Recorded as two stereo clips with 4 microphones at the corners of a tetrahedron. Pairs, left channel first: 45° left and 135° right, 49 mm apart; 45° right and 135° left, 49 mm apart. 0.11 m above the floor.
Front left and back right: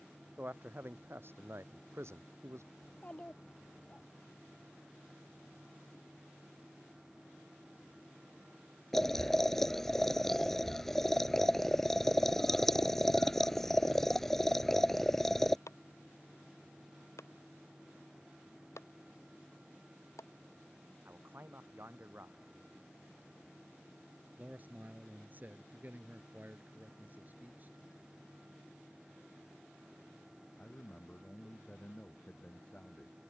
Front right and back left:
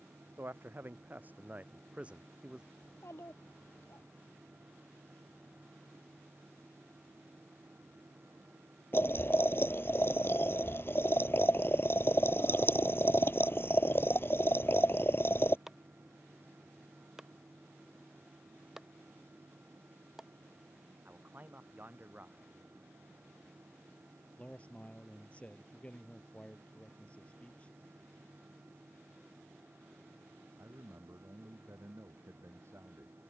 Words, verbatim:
So after having passed a night in prison, he was... I will climb up yonder rock. Laura smiled and said, forgetting her acquired correctness of speech. I remembered only that a note had been sounded.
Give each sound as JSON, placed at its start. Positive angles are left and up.
{"t": 0.4, "sound": "a man speaking", "azimuth_deg": 175}
{"t": 2.8, "sound": "a child speaking", "azimuth_deg": -20}
{"t": 8.9, "sound": "boiling", "azimuth_deg": -35}
{"t": 15.7, "sound": "chopping", "azimuth_deg": 55}
{"t": 21.1, "sound": "a man speaking", "azimuth_deg": -175}
{"t": 24.4, "sound": "a man speaking", "azimuth_deg": -100}
{"t": 30.6, "sound": "a man speaking", "azimuth_deg": 110}